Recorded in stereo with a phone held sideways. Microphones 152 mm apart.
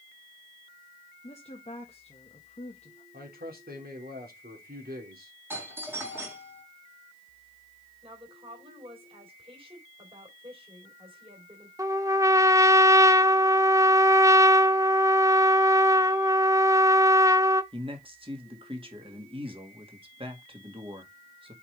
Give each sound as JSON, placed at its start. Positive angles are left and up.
{"t": 1.2, "sound": "a woman speaking", "side_deg": 40, "distance_m": 1.5}
{"t": 3.1, "sound": "a man speaking", "side_deg": -80, "distance_m": 3.0}
{"t": 5.5, "sound": "a doorbell", "side_deg": -15, "distance_m": 2.0}
{"t": 8.0, "sound": "a woman speaking", "side_deg": -35, "distance_m": 4.0}
{"t": 11.8, "sound": "a trumpet", "side_deg": -20, "distance_m": 0.6}
{"t": 17.7, "sound": "a man speaking", "side_deg": -35, "distance_m": 2.0}